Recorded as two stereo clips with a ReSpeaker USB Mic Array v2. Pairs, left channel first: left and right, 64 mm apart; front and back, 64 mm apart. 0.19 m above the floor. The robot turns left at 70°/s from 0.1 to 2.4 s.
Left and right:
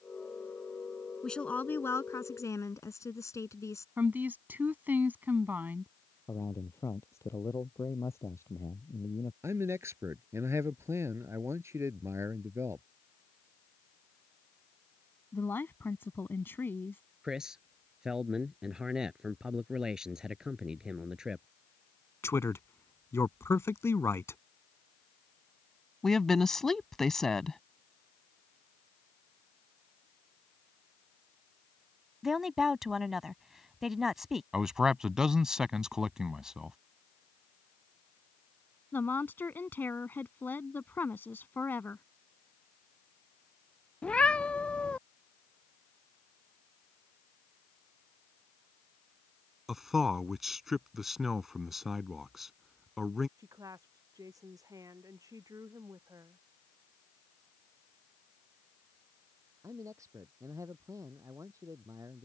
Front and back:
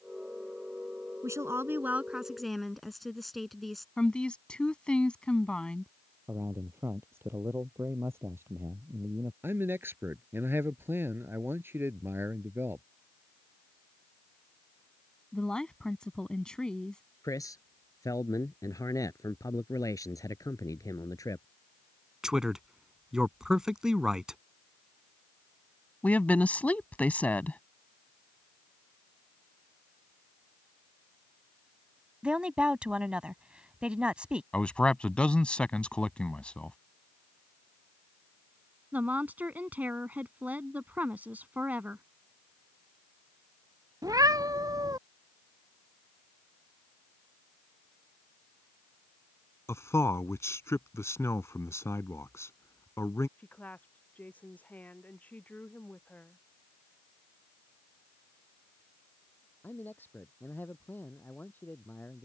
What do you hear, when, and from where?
1.2 s a woman speaking: 170° left; by 3.9 s 90° left
4.0 s a woman speaking: 60° right
6.3 s a man speaking: 130° left
9.4 s a man speaking: 130° right
15.3 s a woman speaking: 70° left
17.2 s a man speaking: 10° right
22.2 s a man speaking: 105° left
26.0 s a woman speaking: 15° left
32.2 s a woman speaking: 160° right
34.5 s a man speaking: 30° right
38.9 s a woman speaking: 130° left
44.0 s a cat meowing: 165° left
49.7 s a man speaking: 5° right
53.4 s a woman speaking: 65° right
59.6 s a man speaking: 60° right